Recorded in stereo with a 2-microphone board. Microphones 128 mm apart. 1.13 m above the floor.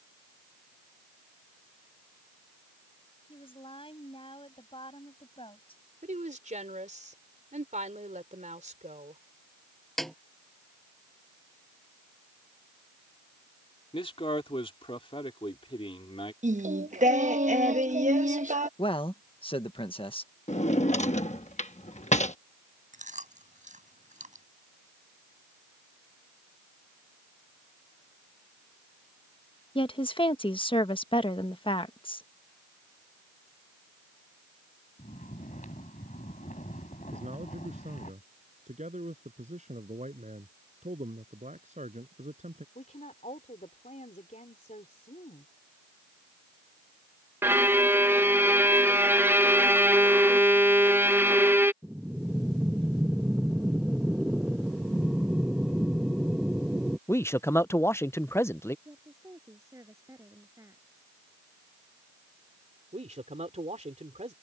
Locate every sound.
3.3 s a woman speaking: 45° left (ahead or behind)
6.0 s a woman speaking: 75° right (ahead or behind)
10.0 s a snare drum: centre (ahead or behind)
13.9 s a man speaking: 45° left (ahead or behind)
16.4 s singing: 75° right (ahead or behind)
18.8 s a man speaking: 45° left (ahead or behind)
20.5 s a drawer: 65° left (ahead or behind)
22.9 s chewing: 80° right
29.8 s a woman speaking: 40° left (ahead or behind)
35.0 s snoring: 85° left
37.1 s a man speaking: 70° right (ahead or behind)
42.8 s a woman speaking: 80° left
47.4 s a violin: 15° right (ahead or behind)
51.8 s breathing: 5° right (ahead or behind)
57.1 s a man speaking: 20° left (ahead or behind)
58.9 s a woman speaking: 25° right (ahead or behind)
62.9 s a man speaking: 65° right (ahead or behind)